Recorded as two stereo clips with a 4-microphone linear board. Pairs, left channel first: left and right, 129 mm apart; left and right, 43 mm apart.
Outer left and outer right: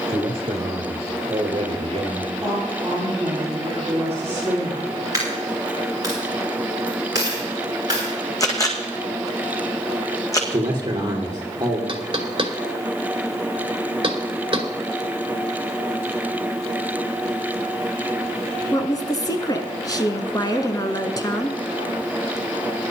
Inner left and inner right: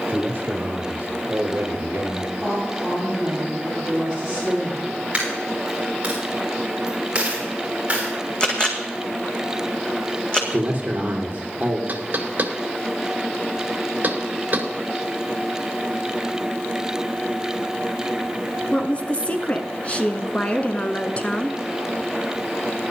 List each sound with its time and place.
0.1 s a man speaking: 45° right (ahead or behind), 2.5 m
2.4 s a woman speaking: 15° right (ahead or behind), 7 m
5.1 s a dropped coin: 30° right (ahead or behind), 5.5 m
8.4 s a camera shutter: 25° left (ahead or behind), 2 m
10.5 s a man speaking: 30° right (ahead or behind), 3.5 m
11.9 s knocking: 45° right (ahead or behind), 1.1 m
18.7 s a woman speaking: 30° left (ahead or behind), 1.1 m